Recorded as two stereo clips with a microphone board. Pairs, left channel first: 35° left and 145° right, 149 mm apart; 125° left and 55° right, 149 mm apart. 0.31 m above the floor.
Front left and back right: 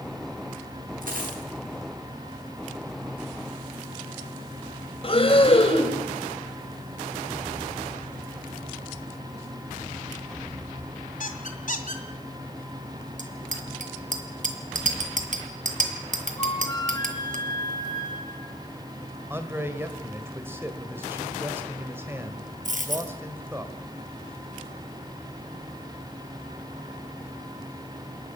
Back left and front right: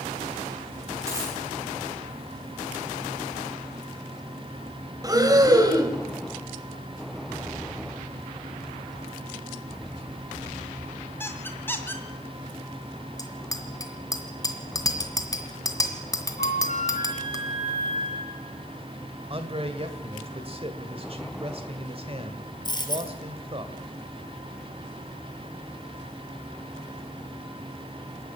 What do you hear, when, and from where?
1.0 s a dropped coin: 125° right, 10 m
5.0 s breathing: straight ahead, 1.9 m
11.2 s a squeak: 50° left, 2 m
13.2 s a bicycle bell: 170° right, 2 m
16.4 s a flute: 95° left, 3 m
19.3 s a man speaking: 80° right, 1.5 m
22.6 s a dropped coin: 175° right, 2 m